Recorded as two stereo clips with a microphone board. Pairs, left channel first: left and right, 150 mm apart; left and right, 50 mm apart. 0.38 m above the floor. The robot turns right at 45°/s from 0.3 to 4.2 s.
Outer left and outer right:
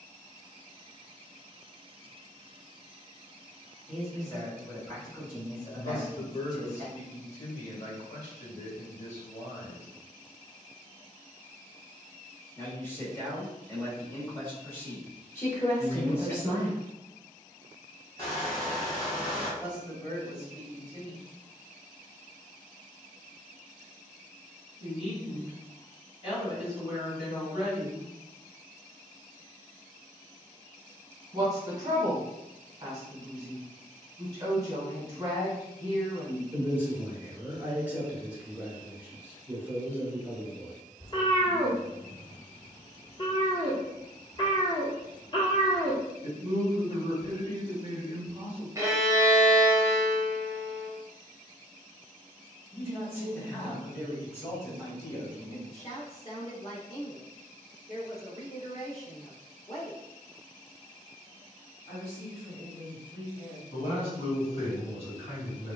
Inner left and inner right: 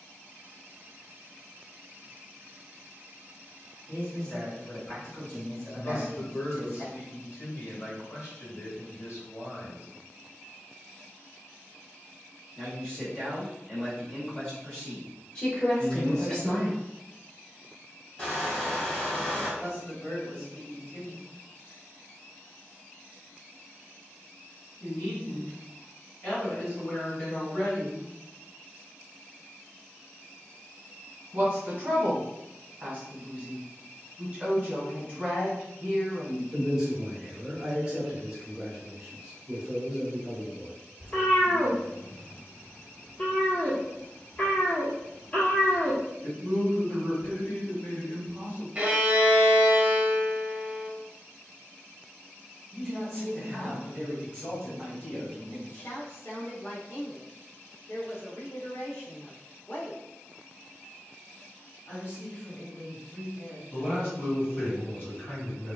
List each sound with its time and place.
3.9 s a man speaking: 35° left (ahead or behind), 1.7 m; by 6.8 s 25° left (ahead or behind), 1.7 m
5.8 s a man speaking: 45° left (ahead or behind), 1.7 m
12.6 s a man speaking: 15° left (ahead or behind), 0.9 m
15.3 s a woman speaking: 15° left (ahead or behind), 0.9 m
18.2 s crushing: 20° left (ahead or behind), 1.5 m
19.6 s a man speaking: 20° left (ahead or behind), 1.7 m
24.8 s a woman speaking: 35° left (ahead or behind), 1.6 m
31.3 s a woman speaking: 30° right (ahead or behind), 1.4 m
36.5 s a man speaking: 10° right (ahead or behind), 0.9 m
41.0 s a cat meowing: 35° left (ahead or behind), 1.0 m
46.2 s a man speaking: 45° left (ahead or behind), 1.8 m
48.8 s a violin: 20° right (ahead or behind), 0.6 m
52.7 s a man speaking: 20° left (ahead or behind), 1.4 m
55.7 s a woman speaking: 45° left (ahead or behind), 1.0 m
61.9 s a woman speaking: 50° left (ahead or behind), 1.7 m
63.7 s a man speaking: 40° left (ahead or behind), 1.6 m